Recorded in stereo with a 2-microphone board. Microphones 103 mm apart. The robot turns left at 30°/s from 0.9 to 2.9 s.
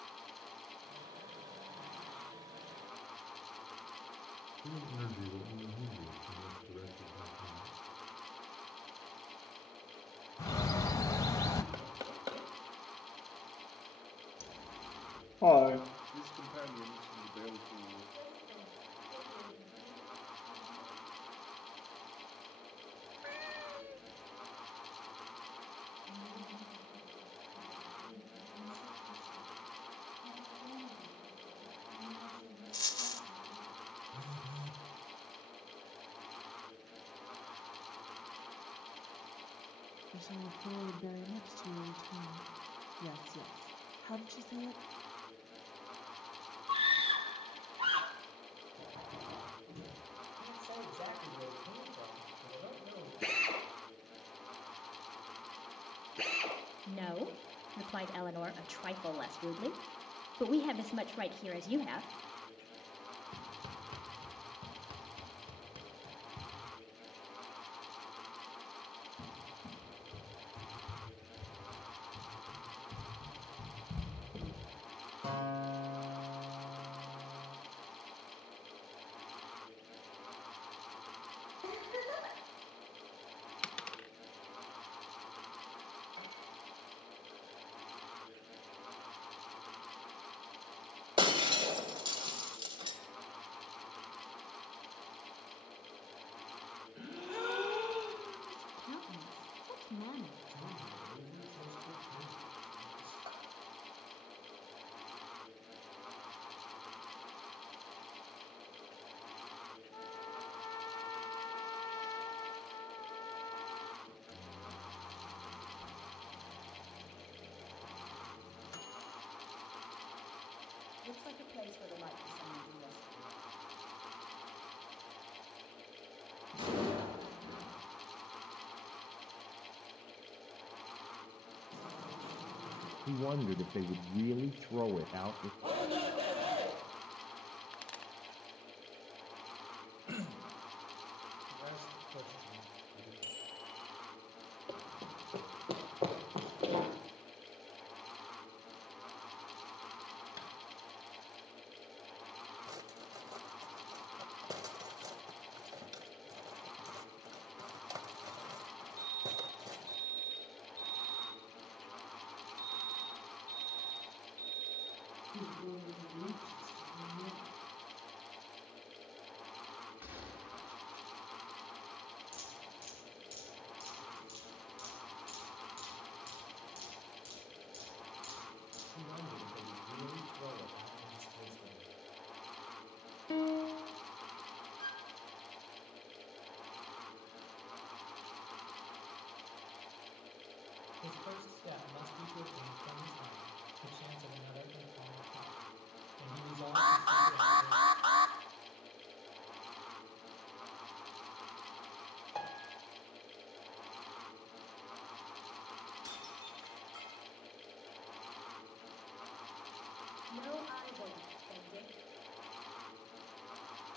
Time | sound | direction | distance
4.6 | a man speaking | 20° left (ahead or behind) | 2.5 m
10.4 | a bird | 30° left (ahead or behind) | 1.2 m
11.7 | knocking | 35° right (ahead or behind) | 2.5 m
14.4 | laughter | 25° left (ahead or behind) | 0.7 m
16.1 | a man speaking | 5° right (ahead or behind) | 1.0 m
18.1 | a woman speaking | 25° right (ahead or behind) | 7.5 m
22.9 | a cat meowing | 20° right (ahead or behind) | 1.0 m
26.1 | a woman speaking | 75° right (ahead or behind) | 9 m
32.7 | a dropped coin | 40° left (ahead or behind) | 0.9 m
34.1 | a phone buzzing | 60° right (ahead or behind) | 1.0 m
40.1 | a woman speaking | 40° left (ahead or behind) | 0.7 m
46.7 | a scream | 70° right (ahead or behind) | 1.7 m
48.8 | knocking | 80° right | 9 m
50.4 | a man speaking | 80° right | 5 m
53.2 | a drill | centre (ahead or behind) | 5.5 m
56.9 | a woman speaking | centre (ahead or behind) | 1.1 m
63.3 | hammering | 60° right (ahead or behind) | 3 m
69.2 | a cupboard door | 30° right (ahead or behind) | 3 m
75.2 | a guitar | 70° right (ahead or behind) | 6 m
81.6 | a giggle | 30° right (ahead or behind) | 9 m
83.6 | a dropped coin | 10° left (ahead or behind) | 0.5 m
86.2 | a piano | 60° right (ahead or behind) | 5.5 m
91.2 | breaking glass | 55° right (ahead or behind) | 1.9 m
97.0 | a gasp | 10° right (ahead or behind) | 3.5 m
98.5 | a woman speaking | 40° left (ahead or behind) | 0.8 m
100.5 | a man speaking | 60° right (ahead or behind) | 4.5 m
103.3 | a bell | 60° right (ahead or behind) | 2.5 m
109.9 | a trumpet | 35° left (ahead or behind) | 0.6 m
114.1 | a microwave | 30° left (ahead or behind) | 0.7 m
121.0 | a woman speaking | 15° left (ahead or behind) | 1.7 m
126.5 | a door slam | 50° right (ahead or behind) | 10 m
131.7 | footsteps | 85° right | 9.5 m
133.1 | a man speaking | 35° right (ahead or behind) | 0.6 m
135.6 | a shout | 75° right (ahead or behind) | 4 m
137.7 | a pop | 15° left (ahead or behind) | 0.7 m
140.1 | throat clearing | 30° right (ahead or behind) | 0.7 m
141.5 | a man speaking | 75° right (ahead or behind) | 2.5 m
143.2 | a bicycle bell | 55° right (ahead or behind) | 6.5 m
144.7 | running footsteps | 45° right (ahead or behind) | 1.2 m
150.4 | tapping | 30° right (ahead or behind) | 2.5 m
152.7 | a drawer | 40° right (ahead or behind) | 0.7 m
159.0 | a fire alarm | 25° right (ahead or behind) | 7 m
165.3 | a woman speaking | 75° right (ahead or behind) | 9.5 m
170.0 | a gunshot | 20° right (ahead or behind) | 2 m
172.3 | dripping | 70° right (ahead or behind) | 8.5 m
178.9 | a man speaking | 80° right | 2.5 m
183.3 | a piano | 35° left (ahead or behind) | 0.6 m
184.8 | a flute | 50° left (ahead or behind) | 0.7 m
191.0 | a man speaking | 80° right | 4.5 m
196.8 | an alarm | 55° right (ahead or behind) | 1.2 m
202.3 | a piano | centre (ahead or behind) | 2 m
206.0 | dishes clattering | 35° right (ahead or behind) | 7 m
210.3 | a woman speaking | 20° right (ahead or behind) | 3.5 m